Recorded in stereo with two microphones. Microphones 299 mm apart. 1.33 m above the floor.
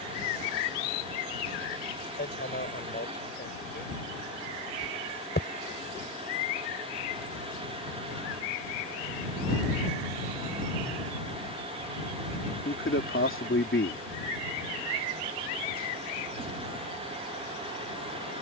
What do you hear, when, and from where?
2.2 s hammering: 35° left (ahead or behind)
12.7 s a man speaking: 45° left (ahead or behind)